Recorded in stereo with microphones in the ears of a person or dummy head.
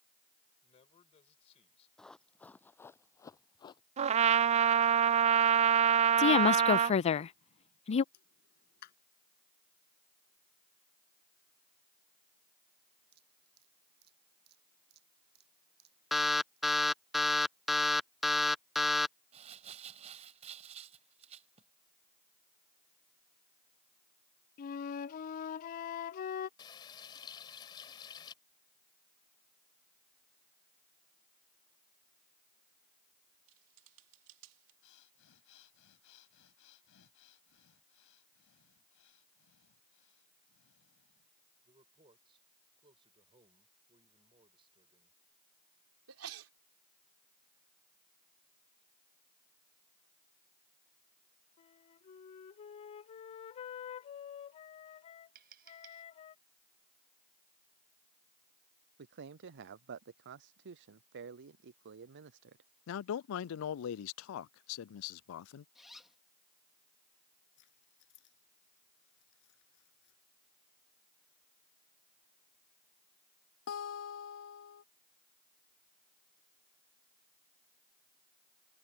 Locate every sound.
0.6 s a man speaking: 35° left (ahead or behind)
2.0 s running footsteps: 5° left (ahead or behind); by 3.8 s 30° left (ahead or behind)
4.0 s a trumpet: 35° right (ahead or behind)
6.2 s a woman speaking: 40° left (ahead or behind)
8.1 s a pop: 55° left (ahead or behind)
13.1 s dripping: 60° right (ahead or behind)
16.1 s an alarm: 5° left (ahead or behind)
19.3 s crumpling: 40° right (ahead or behind)
24.6 s a flute: 50° left (ahead or behind)
26.6 s a running tap: 20° left (ahead or behind)
33.5 s typing on a keyboard: 65° right (ahead or behind)
34.8 s breathing: 70° left (ahead or behind)
41.6 s a man speaking: 30° right (ahead or behind)
46.1 s a sneeze: 85° right
51.6 s a flute: 35° left (ahead or behind)
55.4 s tapping: 55° right (ahead or behind)
59.0 s a man speaking: 70° right (ahead or behind)
62.9 s a man speaking: 75° left (ahead or behind)
65.8 s a zipper: 5° right (ahead or behind)
67.6 s keys jangling: 65° left (ahead or behind)
73.7 s a guitar: 65° left (ahead or behind)